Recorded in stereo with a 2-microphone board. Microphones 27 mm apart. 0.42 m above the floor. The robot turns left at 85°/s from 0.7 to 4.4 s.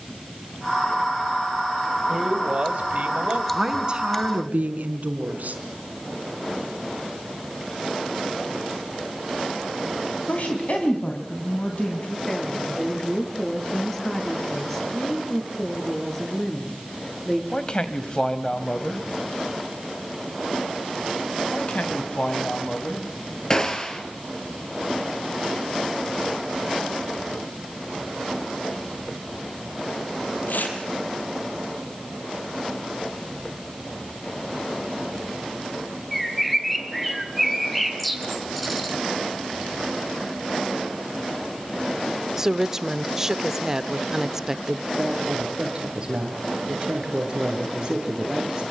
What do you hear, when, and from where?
2.1 s a man speaking: 15° right, 3 m; by 3.4 s 130° right, 3 m
3.5 s a woman speaking: 10° right, 3.5 m; by 5.6 s 85° right, 3.5 m
10.3 s a woman speaking: 60° left (ahead or behind), 3 m
12.3 s a woman speaking: 25° left (ahead or behind), 6.5 m
17.5 s a man speaking: 35° left (ahead or behind), 2 m
21.5 s a man speaking: 40° left (ahead or behind), 3.5 m
23.5 s a gunshot: 30° left (ahead or behind), 3.5 m
30.5 s tearing paper: 80° left, 5 m
36.1 s a bird: 5° left (ahead or behind), 3 m
42.4 s a woman speaking: 20° right (ahead or behind), 0.7 m
45.0 s a woman speaking: 35° right (ahead or behind), 7 m